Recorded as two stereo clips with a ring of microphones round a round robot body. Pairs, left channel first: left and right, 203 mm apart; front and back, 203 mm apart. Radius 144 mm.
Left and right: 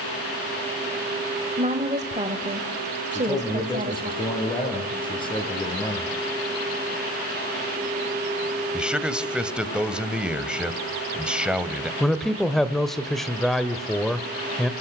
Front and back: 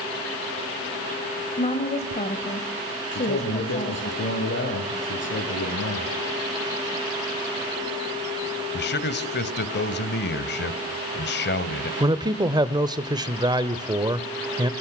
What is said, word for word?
Mama was prodigal. She, she was her business was the only way out. She saved a little money. He shook his fist at those in the airship and shouted, "When a people have no sufficient value for and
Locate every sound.
1.6 s a woman speaking: 50° right, 1.3 m
3.1 s a man speaking: 25° left, 6.5 m
8.7 s a man speaking: 5° right, 1.8 m
12.0 s a man speaking: 175° left, 0.9 m